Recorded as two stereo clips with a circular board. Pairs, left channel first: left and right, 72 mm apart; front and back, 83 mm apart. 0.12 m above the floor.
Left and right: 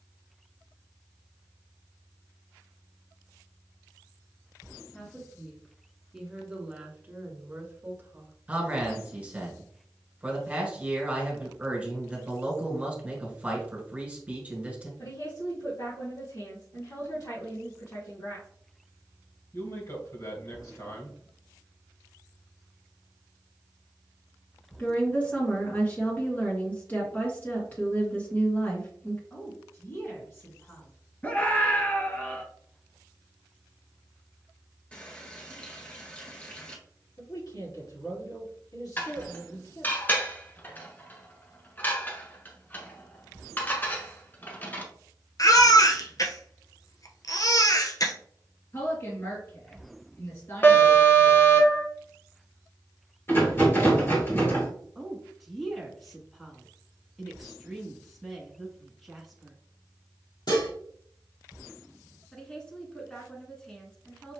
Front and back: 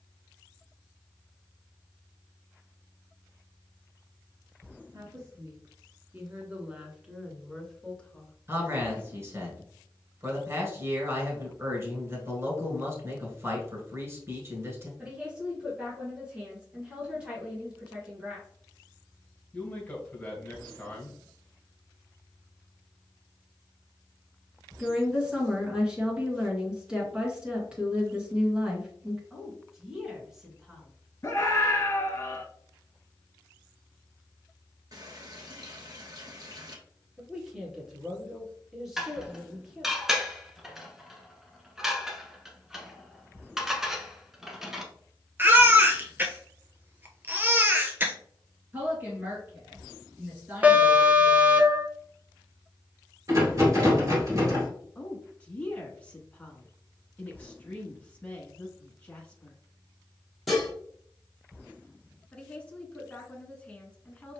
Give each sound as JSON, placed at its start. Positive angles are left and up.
{"t": 4.9, "sound": "a woman speaking", "azimuth_deg": 175, "distance_m": 1.6}
{"t": 8.5, "sound": "a man speaking", "azimuth_deg": -145, "distance_m": 1.8}
{"t": 15.0, "sound": "a woman speaking", "azimuth_deg": 105, "distance_m": 2.5}
{"t": 19.5, "sound": "a man speaking", "azimuth_deg": 70, "distance_m": 2.5}
{"t": 24.8, "sound": "a woman speaking", "azimuth_deg": 115, "distance_m": 1.8}
{"t": 29.3, "sound": "a woman speaking", "azimuth_deg": 100, "distance_m": 1.9}
{"t": 31.2, "sound": "a scream", "azimuth_deg": 35, "distance_m": 1.6}
{"t": 34.9, "sound": "a running tap", "azimuth_deg": 165, "distance_m": 1.3}
{"t": 37.2, "sound": "a man speaking", "azimuth_deg": 95, "distance_m": 2.5}
{"t": 39.0, "sound": "dishes clattering", "azimuth_deg": 100, "distance_m": 1.0}
{"t": 45.4, "sound": "a baby crying", "azimuth_deg": 115, "distance_m": 0.8}
{"t": 48.7, "sound": "a woman speaking", "azimuth_deg": 120, "distance_m": 2.5}
{"t": 50.6, "sound": "an alarm", "azimuth_deg": 125, "distance_m": 0.9}
{"t": 53.3, "sound": "a rattle", "azimuth_deg": 140, "distance_m": 2.0}
{"t": 55.0, "sound": "a woman speaking", "azimuth_deg": 5, "distance_m": 1.1}
{"t": 60.5, "sound": "dishes clattering", "azimuth_deg": 90, "distance_m": 2.5}
{"t": 62.3, "sound": "a woman speaking", "azimuth_deg": 35, "distance_m": 1.3}